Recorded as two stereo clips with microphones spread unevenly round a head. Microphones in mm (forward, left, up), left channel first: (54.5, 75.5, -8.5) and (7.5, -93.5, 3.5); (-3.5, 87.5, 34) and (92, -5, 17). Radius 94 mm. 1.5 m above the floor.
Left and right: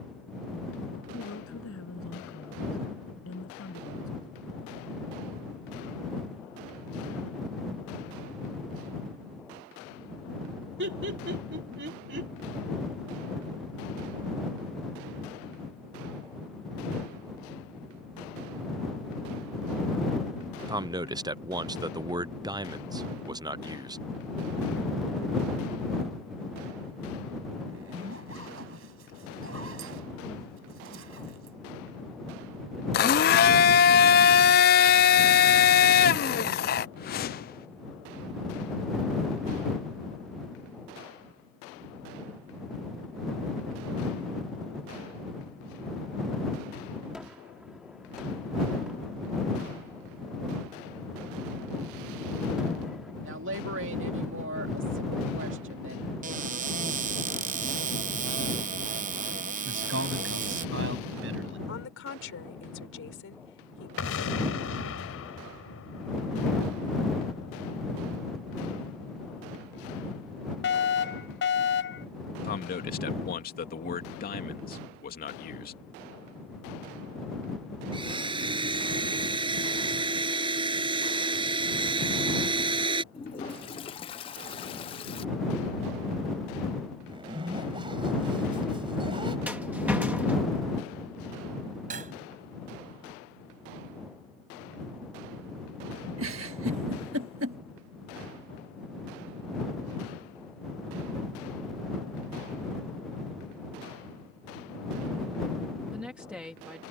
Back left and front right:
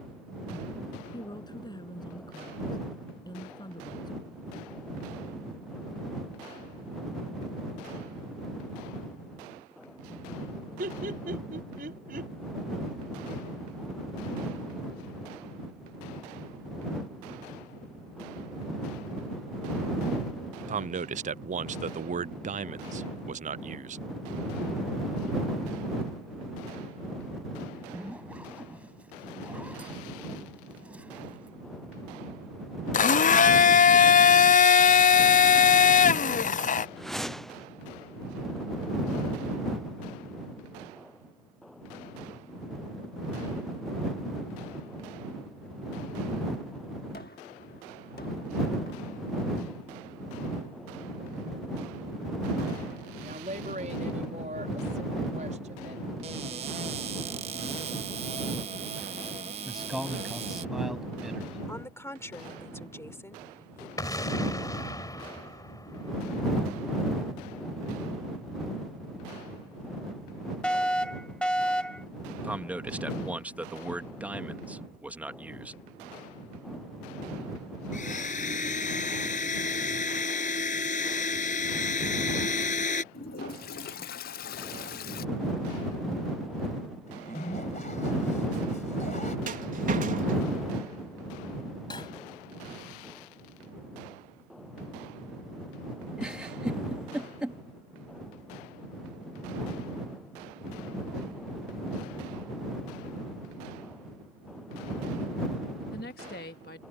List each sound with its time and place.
1.1 s a woman speaking: 80° left
10.8 s laughter: 85° right
20.7 s a man speaking: 35° right
27.7 s a zipper: 130° right
32.9 s a blender: 110° left
37.0 s a whoosh: 45° left
47.1 s a gunshot: 170° left
53.2 s a woman speaking: 95° right
56.2 s a cupboard door: 95° right
59.6 s a man speaking: 135° right
61.7 s a woman speaking: 65° left
64.0 s an explosion: 75° left
70.6 s a fire alarm: 55° left
72.4 s a man speaking: 35° left
77.9 s a blender: 170° right
83.1 s a toilet flushing: 140° left
87.1 s a zipper: 170° right
89.5 s a rattle: 25° right
91.9 s cutlery clinking: 155° right
96.2 s a giggle: 130° right
105.9 s a woman speaking: 170° left